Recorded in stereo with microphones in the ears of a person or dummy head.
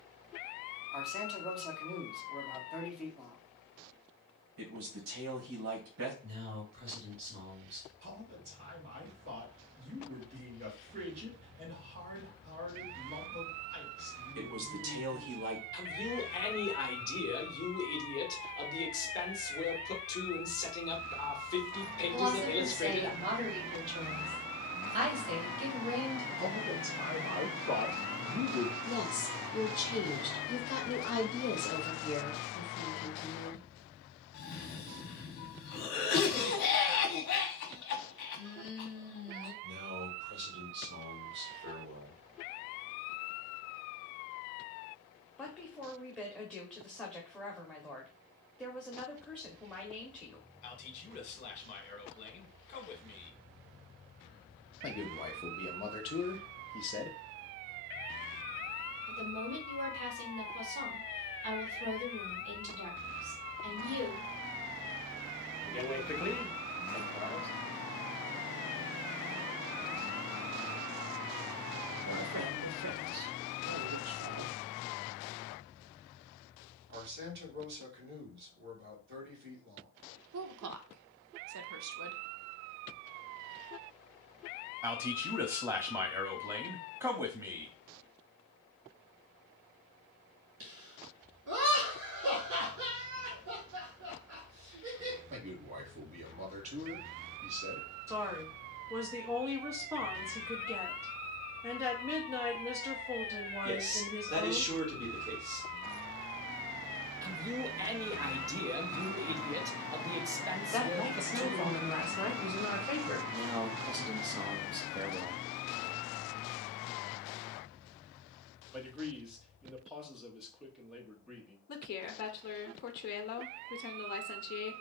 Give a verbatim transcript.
Our Santa Rosa canoes were about thirty feet long. It was the tale he liked best. Now, President Songs. All the time I thought you were being a frigid and hard-hearted lump of ice. It was the tale he liked. Have you any idea, you idiot, of the expense we're put to in setting up our fifty pages of illustrated? Say, moderate your choice. I say, give rein. All the time I thought you were. Yes, you're changed. You've got new ideas over here. If you continue. Now, President Songs, farewell. But before we bid adieu to the subject forever, my lord, there was another person whom I named to you. I'll teach you to slash my aeroplane. Come with me. My good wife will be a mother to her, he said. At the moment you are passing the poisson, I will throw the room into darkness, and you... Get away quickly, said Charles. My friend and friends. Our Santa Rosa canoes were about thirty feet long. Twelve o'clock, said Hurstwood. I'll teach you to slash my aeroplane. Come with me. My good wife will be a mother to her, he said. Sorry, was the only response he could get. And at midnight, Mister Fulton was yes, in his that own... is sure to be the case. Have you any idea, you idiot, of the expense... That night of snowfalling last night was in our favor. Now, President Songs, farewell. By degrees, in the pauses of his quick and labored breathing... Look here, Bachelor Portuelo, returned the licentiate.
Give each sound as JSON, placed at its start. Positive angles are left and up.
{"t": 0.9, "sound": "a man speaking", "side_deg": 0, "distance_m": 1.3}
{"t": 4.6, "sound": "a man speaking", "side_deg": -75, "distance_m": 1.4}
{"t": 6.2, "sound": "a man speaking", "side_deg": -40, "distance_m": 2.5}
{"t": 8.0, "sound": "a man speaking", "side_deg": -35, "distance_m": 2.5}
{"t": 14.3, "sound": "a man speaking", "side_deg": -70, "distance_m": 1.3}
{"t": 15.7, "sound": "a man speaking", "side_deg": 20, "distance_m": 1.2}
{"t": 22.1, "sound": "a woman speaking", "side_deg": -40, "distance_m": 2.5}
{"t": 26.4, "sound": "a man speaking", "side_deg": -85, "distance_m": 1.6}
{"t": 28.9, "sound": "a woman speaking", "side_deg": 35, "distance_m": 0.9}
{"t": 34.3, "sound": "a cough", "side_deg": 50, "distance_m": 0.9}
{"t": 39.6, "sound": "a man speaking", "side_deg": -55, "distance_m": 2.0}
{"t": 45.4, "sound": "a woman speaking", "side_deg": 5, "distance_m": 0.7}
{"t": 50.6, "sound": "a man speaking", "side_deg": 40, "distance_m": 1.5}
{"t": 54.8, "sound": "a man speaking", "side_deg": 25, "distance_m": 0.5}
{"t": 59.1, "sound": "a woman speaking", "side_deg": -40, "distance_m": 2.0}
{"t": 65.6, "sound": "a man speaking", "side_deg": 5, "distance_m": 0.9}
{"t": 72.0, "sound": "a man speaking", "side_deg": -75, "distance_m": 1.1}
{"t": 76.9, "sound": "a man speaking", "side_deg": -55, "distance_m": 1.7}
{"t": 80.3, "sound": "a woman speaking", "side_deg": -85, "distance_m": 0.6}
{"t": 84.8, "sound": "a man speaking", "side_deg": -10, "distance_m": 0.6}
{"t": 90.6, "sound": "laughter", "side_deg": -85, "distance_m": 1.8}
{"t": 95.3, "sound": "a man speaking", "side_deg": -40, "distance_m": 1.6}
{"t": 98.1, "sound": "a woman speaking", "side_deg": -15, "distance_m": 0.7}
{"t": 103.6, "sound": "a man speaking", "side_deg": -20, "distance_m": 1.5}
{"t": 107.2, "sound": "a man speaking", "side_deg": -20, "distance_m": 0.7}
{"t": 110.7, "sound": "a woman speaking", "side_deg": 10, "distance_m": 0.7}
{"t": 113.3, "sound": "a man speaking", "side_deg": -25, "distance_m": 0.6}
{"t": 118.7, "sound": "a man speaking", "side_deg": -5, "distance_m": 1.0}
{"t": 121.7, "sound": "a woman speaking", "side_deg": 50, "distance_m": 0.6}